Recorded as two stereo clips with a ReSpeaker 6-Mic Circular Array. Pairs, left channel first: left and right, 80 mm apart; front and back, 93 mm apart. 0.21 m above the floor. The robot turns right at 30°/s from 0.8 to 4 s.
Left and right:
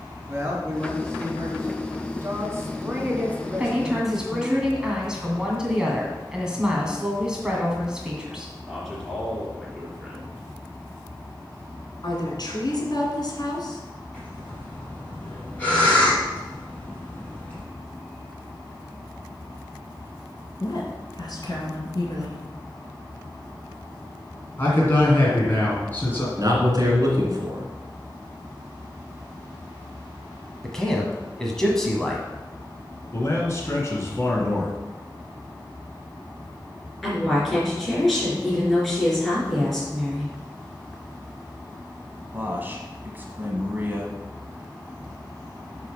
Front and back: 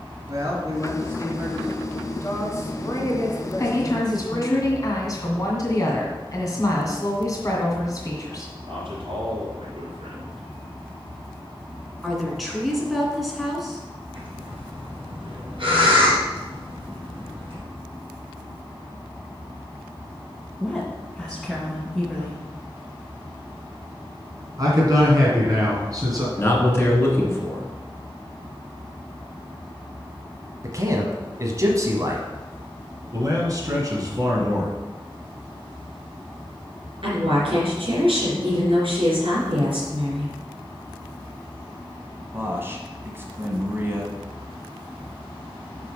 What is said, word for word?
Well, we want to see her. Don't spring against the Peggy turns his protruding eyes from one to the other, and a smile slowly spread over his features. Not at all, my good friend. Are there trees about this house? What? asked Caroline eagerly. I could die happy now, since I... Not what they are looking for. The camp is gypsy-like. The land stretches far north. And why can't you cherish her, even though she is happy? asked Mary. Bosh, exclaimed Maria.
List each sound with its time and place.
0.3 s a man speaking: 135° right, 2.5 m; by 1.8 s 105° right, 2.5 m
2.1 s a woman speaking: 55° right, 1.8 m; by 4.6 s straight ahead, 1.8 m
3.6 s a woman speaking: 25° right, 2 m; by 8.5 s 15° right, 2 m
8.6 s a man speaking: 175° left, 3 m
12.0 s a woman speaking: 90° left, 2 m
14.1 s breathing: 160° left, 3.5 m
20.6 s a woman speaking: 90° left, 1.5 m
24.6 s a man speaking: 145° left, 2.5 m
26.4 s a man speaking: 60° right, 2 m
30.6 s a man speaking: 170° left, 1.2 m
33.1 s a man speaking: 135° left, 2.5 m
37.0 s a woman speaking: straight behind, 3.5 m
42.3 s a man speaking: 135° right, 1.5 m